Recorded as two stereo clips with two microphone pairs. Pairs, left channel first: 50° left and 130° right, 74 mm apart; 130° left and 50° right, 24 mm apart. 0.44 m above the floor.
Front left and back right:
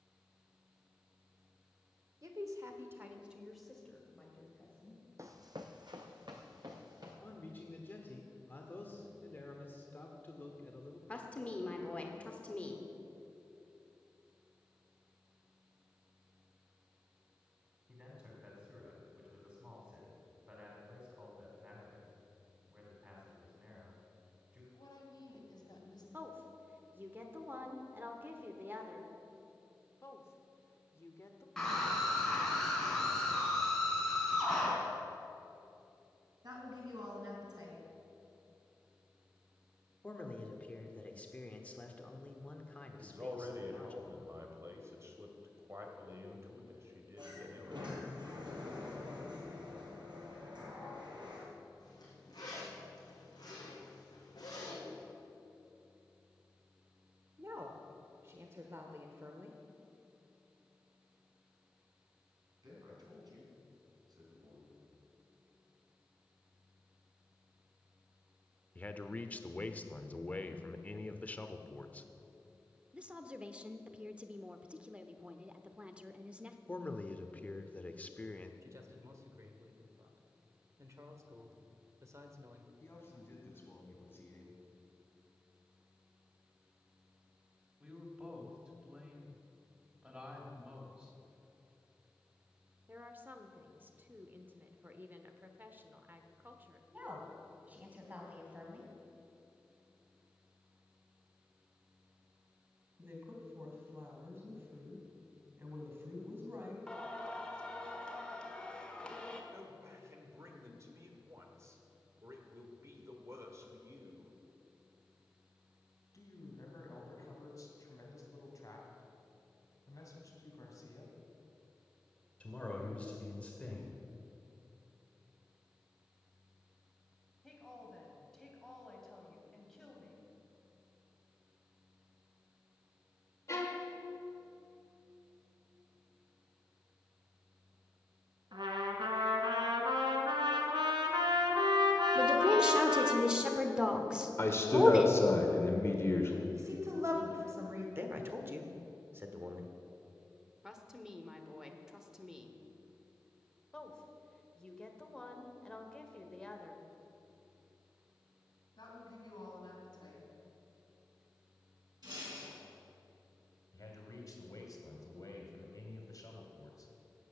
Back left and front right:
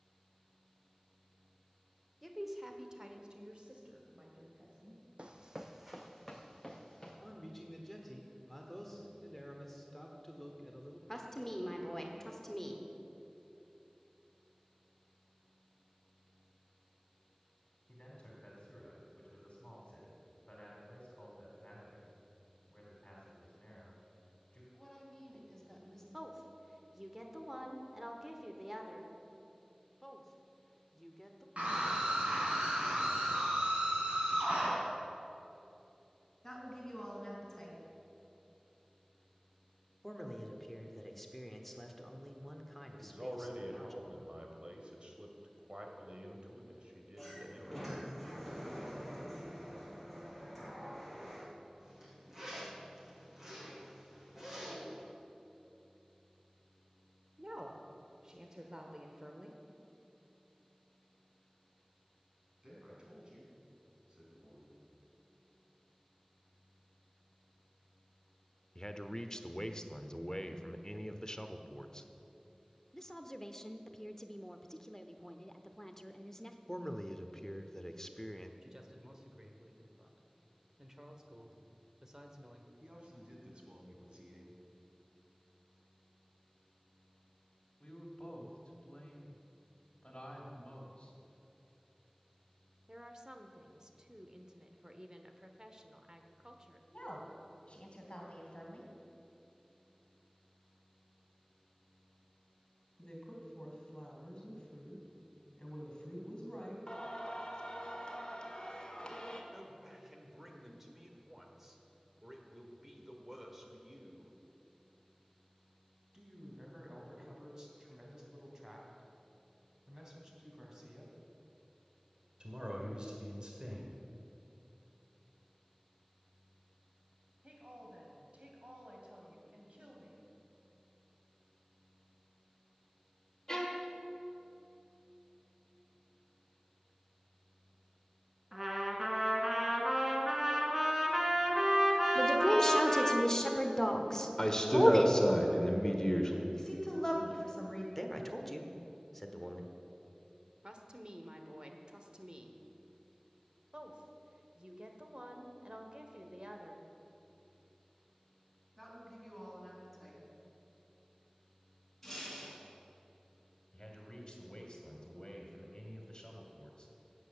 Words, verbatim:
Give these happy tidings to your sister, my dear cousin." On reaching the jetty, Athos and Aramis stopped to look at a little picture. "Trust to me, my boy, trust to me." He then took Vetsura, which was a small city, but at a place called the Navigate, where the passage was narrow, to... "What I mean is that Miss..." "Both. You get the one, and I'll give you the other." "Both. You get the..." "That will give you all an appetite." Formerly it appeared that experience left only one kind of space. He's already at home in my place. It slipped quietly into it as she did to him. "No," she answered loudly and firmly. "There, I told you," said the woman. He had to reach the wastelands away from any of the shuttle ports. This observation appeared to be more particularly pointed at the planter and his nephew. Formerly it appeared that experience... She jested most agreeably, he thought. And Charles Gould, besides knowing... He often did this while we were feeding. We were both to blame, but I the most. There are some things too intimate for even a professional agriculturist." "No," she answered loudly and firmly. They put forth flowers and fruit, and when the fruit was ripe... "Go back and bring them to me at once, or it will be the worse for you." "Do you remember Albert Hubbard's tremendous little trap? The message to Garcia?" "Tomorrow he was to be in Spain." "Take all, then. Take all, I tell you, and kill me." The prince shouted to his shepherd dogs. I stood Hold outside it. And immediately... "You seem to love me for some reason." "There, I told you," said the woman. "Trust to me, my boy, trust to me." "Both. You get the one, and I'll give you the other." "That will give you all an appetite." He had to reach the wastelands away from any of the shuttle ports.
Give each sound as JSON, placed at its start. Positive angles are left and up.
{"t": 2.2, "sound": "a woman speaking", "azimuth_deg": -145, "distance_m": 1.6}
{"t": 5.2, "sound": "running footsteps", "azimuth_deg": -85, "distance_m": 1.0}
{"t": 7.2, "sound": "a man speaking", "azimuth_deg": 60, "distance_m": 1.3}
{"t": 11.1, "sound": "a woman speaking", "azimuth_deg": 90, "distance_m": 1.4}
{"t": 17.9, "sound": "a man speaking", "azimuth_deg": 170, "distance_m": 2.5}
{"t": 24.7, "sound": "a woman speaking", "azimuth_deg": 50, "distance_m": 3.0}
{"t": 26.1, "sound": "a woman speaking", "azimuth_deg": -115, "distance_m": 1.5}
{"t": 30.0, "sound": "a woman speaking", "azimuth_deg": 60, "distance_m": 1.1}
{"t": 31.6, "sound": "a scream", "azimuth_deg": -35, "distance_m": 5.0}
{"t": 36.4, "sound": "a woman speaking", "azimuth_deg": -155, "distance_m": 4.0}
{"t": 40.0, "sound": "a man speaking", "azimuth_deg": 70, "distance_m": 1.3}
{"t": 43.0, "sound": "a man speaking", "azimuth_deg": -85, "distance_m": 1.9}
{"t": 47.2, "sound": "a sliding door", "azimuth_deg": -140, "distance_m": 4.0}
{"t": 51.8, "sound": "a zipper", "azimuth_deg": 20, "distance_m": 5.0}
{"t": 57.4, "sound": "a woman speaking", "azimuth_deg": -95, "distance_m": 1.0}
{"t": 62.6, "sound": "a man speaking", "azimuth_deg": -105, "distance_m": 4.0}
{"t": 68.8, "sound": "a man speaking", "azimuth_deg": 105, "distance_m": 0.8}
{"t": 72.9, "sound": "a woman speaking", "azimuth_deg": 170, "distance_m": 0.8}
{"t": 76.7, "sound": "a man speaking", "azimuth_deg": 95, "distance_m": 0.8}
{"t": 78.6, "sound": "a man speaking", "azimuth_deg": -110, "distance_m": 1.4}
{"t": 82.8, "sound": "a man speaking", "azimuth_deg": -10, "distance_m": 3.0}
{"t": 87.8, "sound": "a woman speaking", "azimuth_deg": 160, "distance_m": 2.5}
{"t": 92.9, "sound": "a woman speaking", "azimuth_deg": -85, "distance_m": 1.0}
{"t": 96.9, "sound": "a woman speaking", "azimuth_deg": 160, "distance_m": 2.5}
{"t": 103.0, "sound": "a woman speaking", "azimuth_deg": 170, "distance_m": 3.5}
{"t": 106.9, "sound": "singing", "azimuth_deg": 120, "distance_m": 1.7}
{"t": 109.5, "sound": "a man speaking", "azimuth_deg": -125, "distance_m": 1.7}
{"t": 116.1, "sound": "a man speaking", "azimuth_deg": 10, "distance_m": 3.0}
{"t": 122.4, "sound": "a man speaking", "azimuth_deg": -15, "distance_m": 1.9}
{"t": 127.4, "sound": "a woman speaking", "azimuth_deg": -35, "distance_m": 3.0}
{"t": 133.5, "sound": "a violin", "azimuth_deg": 70, "distance_m": 1.7}
{"t": 138.5, "sound": "a trumpet", "azimuth_deg": -130, "distance_m": 1.7}
{"t": 142.2, "sound": "a woman speaking", "azimuth_deg": 165, "distance_m": 1.2}
{"t": 144.4, "sound": "a man speaking", "azimuth_deg": 80, "distance_m": 1.6}
{"t": 146.5, "sound": "a woman speaking", "azimuth_deg": -175, "distance_m": 1.9}
{"t": 147.9, "sound": "a man speaking", "azimuth_deg": -160, "distance_m": 1.2}
{"t": 150.6, "sound": "a woman speaking", "azimuth_deg": -50, "distance_m": 1.3}
{"t": 153.7, "sound": "a woman speaking", "azimuth_deg": -25, "distance_m": 1.5}
{"t": 158.8, "sound": "a woman speaking", "azimuth_deg": 40, "distance_m": 4.0}
{"t": 162.0, "sound": "a rattle", "azimuth_deg": -155, "distance_m": 5.0}
{"t": 163.7, "sound": "a man speaking", "azimuth_deg": 80, "distance_m": 2.0}